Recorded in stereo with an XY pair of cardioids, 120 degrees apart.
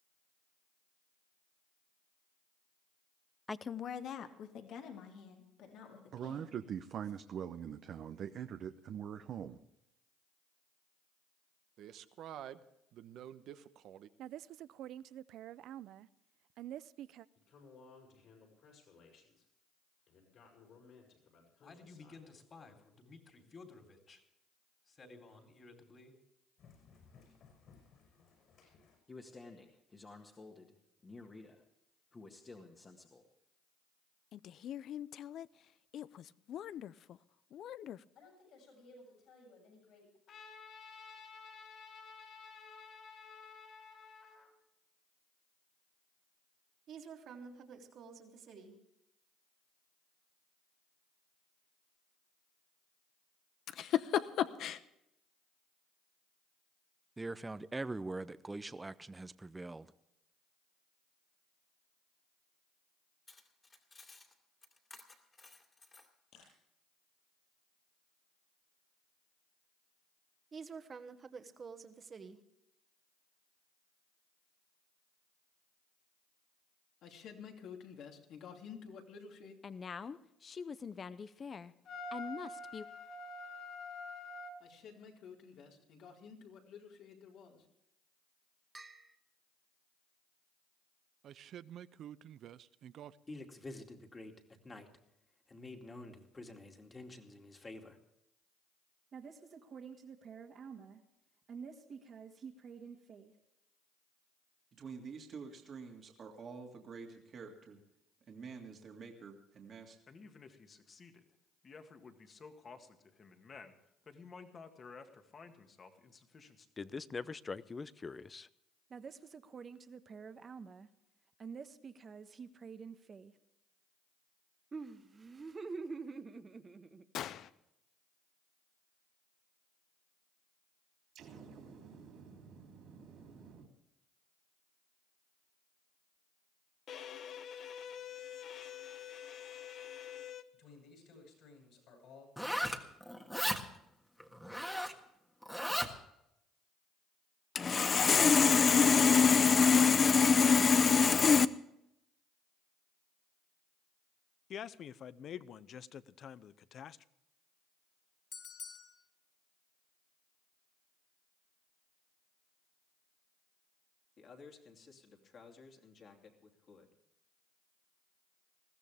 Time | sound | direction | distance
3.5 | a woman speaking | 10° left | 0.5 m
6.1 | a man speaking | 55° right | 0.7 m
11.8 | a man speaking | 70° right | 0.9 m
14.2 | a woman speaking | 70° right | 0.5 m
17.4 | a man speaking | 60° left | 6.5 m
21.6 | a man speaking | 35° left | 3.5 m
26.6 | running footsteps | 55° left | 6 m
29.1 | a man speaking | 25° left | 1.8 m
34.3 | a woman speaking | 55° left | 0.5 m
38.1 | a woman speaking | 60° left | 7.5 m
40.3 | a trumpet | 55° left | 5 m
46.9 | a woman speaking | 60° right | 3 m
53.7 | a giggle | 60° left | 0.8 m
57.2 | a man speaking | 15° right | 0.6 m
63.3 | cutlery clinking | 20° left | 2.5 m
66.3 | a camera shutter | 60° left | 9.5 m
70.5 | a woman speaking | 35° right | 1.4 m
77.0 | a man speaking | 65° left | 3 m
79.6 | a woman speaking | 30° left | 0.6 m
81.8 | a trumpet | 65° left | 4.5 m
84.6 | a man speaking | 65° left | 4.5 m
88.8 | a bell | 15° right | 1.1 m
91.2 | a man speaking | 60° right | 0.5 m
93.3 | a man speaking | 15° left | 2.5 m
99.1 | a woman speaking | 50° right | 1.9 m
104.7 | a man speaking | 45° right | 2 m
110.1 | a man speaking | 30° left | 1.9 m
116.8 | a man speaking | 20° left | 0.6 m
118.9 | a woman speaking | 35° right | 1.1 m
124.7 | laughter | 30° right | 1.0 m
127.2 | a gunshot | 60° left | 0.7 m
131.2 | an explosion | 65° right | 3.5 m
136.9 | a violin | 50° left | 0.9 m
140.5 | a man speaking | 65° left | 9 m
142.4 | a zipper | straight ahead | 1.6 m
147.6 | sawing | 30° left | 0.6 m
154.5 | a man speaking | 50° left | 0.7 m
158.3 | a bell | 40° left | 3 m
164.2 | a man speaking | 45° left | 3 m